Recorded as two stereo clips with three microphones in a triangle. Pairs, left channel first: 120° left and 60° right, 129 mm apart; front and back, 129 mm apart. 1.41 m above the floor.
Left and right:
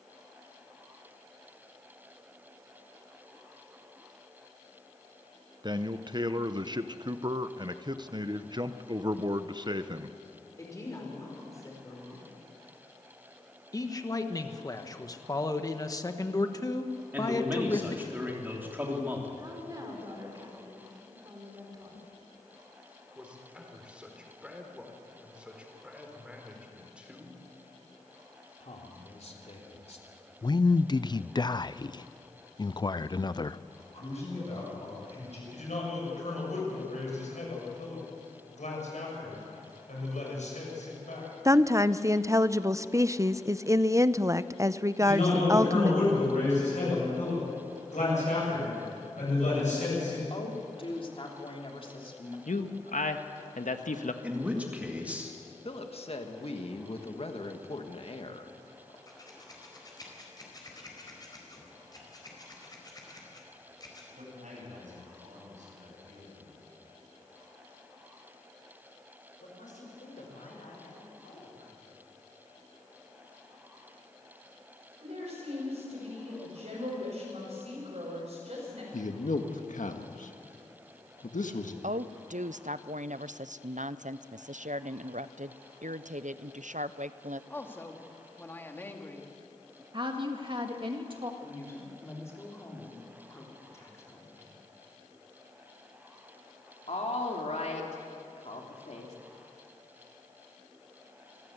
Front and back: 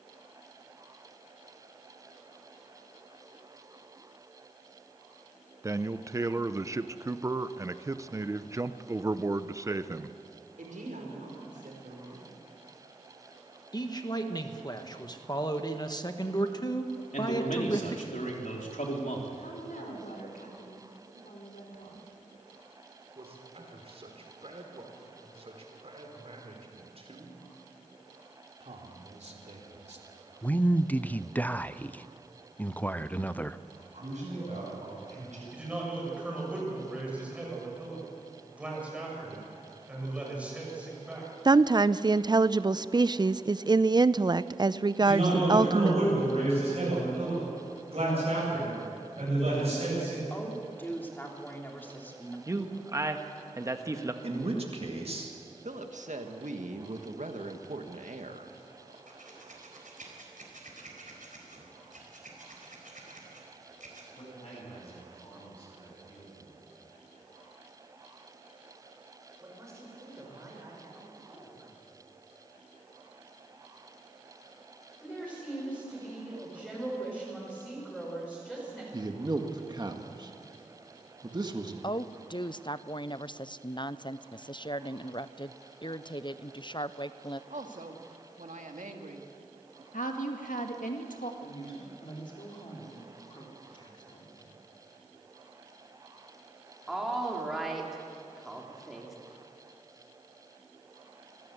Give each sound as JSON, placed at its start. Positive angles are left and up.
{"t": 5.6, "sound": "a man speaking", "azimuth_deg": -115, "distance_m": 0.7}
{"t": 10.6, "sound": "a woman speaking", "azimuth_deg": -175, "distance_m": 5.0}
{"t": 13.7, "sound": "a man speaking", "azimuth_deg": 60, "distance_m": 1.3}
{"t": 17.1, "sound": "a man speaking", "azimuth_deg": 15, "distance_m": 3.5}
{"t": 19.4, "sound": "a woman speaking", "azimuth_deg": 5, "distance_m": 4.5}
{"t": 23.1, "sound": "a man speaking", "azimuth_deg": -140, "distance_m": 4.0}
{"t": 28.6, "sound": "a man speaking", "azimuth_deg": 150, "distance_m": 3.0}
{"t": 30.4, "sound": "a man speaking", "azimuth_deg": 75, "distance_m": 0.5}
{"t": 33.9, "sound": "a man speaking", "azimuth_deg": 155, "distance_m": 9.5}
{"t": 35.5, "sound": "a man speaking", "azimuth_deg": 100, "distance_m": 7.0}
{"t": 41.5, "sound": "a woman speaking", "azimuth_deg": -120, "distance_m": 0.5}
{"t": 45.0, "sound": "a man speaking", "azimuth_deg": 140, "distance_m": 8.0}
{"t": 50.3, "sound": "a woman speaking", "azimuth_deg": 75, "distance_m": 3.0}
{"t": 52.5, "sound": "a man speaking", "azimuth_deg": 115, "distance_m": 1.4}
{"t": 54.2, "sound": "a man speaking", "azimuth_deg": -140, "distance_m": 2.0}
{"t": 55.6, "sound": "a woman speaking", "azimuth_deg": 160, "distance_m": 1.7}
{"t": 59.1, "sound": "scissors", "azimuth_deg": 180, "distance_m": 4.5}
{"t": 64.2, "sound": "a man speaking", "azimuth_deg": -40, "distance_m": 9.5}
{"t": 69.4, "sound": "a man speaking", "azimuth_deg": 115, "distance_m": 6.5}
{"t": 75.0, "sound": "a woman speaking", "azimuth_deg": -80, "distance_m": 6.0}
{"t": 78.9, "sound": "a man speaking", "azimuth_deg": 125, "distance_m": 1.5}
{"t": 81.8, "sound": "a woman speaking", "azimuth_deg": -55, "distance_m": 0.6}
{"t": 87.5, "sound": "a woman speaking", "azimuth_deg": -165, "distance_m": 2.0}
{"t": 89.9, "sound": "a woman speaking", "azimuth_deg": -10, "distance_m": 2.0}
{"t": 91.4, "sound": "a woman speaking", "azimuth_deg": 50, "distance_m": 4.5}
{"t": 96.9, "sound": "a woman speaking", "azimuth_deg": 90, "distance_m": 3.0}